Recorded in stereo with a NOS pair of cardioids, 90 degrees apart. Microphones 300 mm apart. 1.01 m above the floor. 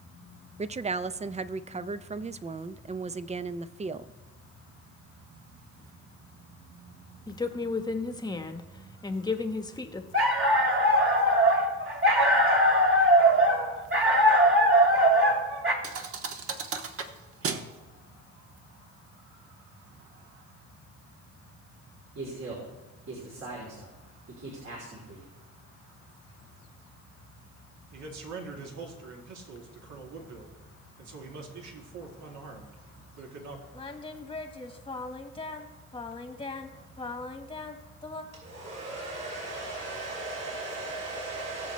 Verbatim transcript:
Richard Allison had recovered from his wound and was again in the field. He took me within his hand, and giving his feet a He's ill. He's beside himself. He keeps asking for you. He had surrendered his holster and pistols to Colonel Woodville, and so he must issue forth unarmed, but it could not. London Bridge is falling down, falling down, falling down. The lo-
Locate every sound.
0.6 s a woman speaking: 25° right, 0.5 m
7.3 s a woman speaking: 15° left, 1.0 m
10.1 s a dog barking: 45° right, 2 m
15.8 s a thud: 50° right, 1.1 m
22.1 s a man speaking: 55° right, 3 m
27.9 s a man speaking: 70° right, 2.5 m
33.7 s singing: 15° left, 1.3 m
38.3 s a hair dryer: 60° right, 6.5 m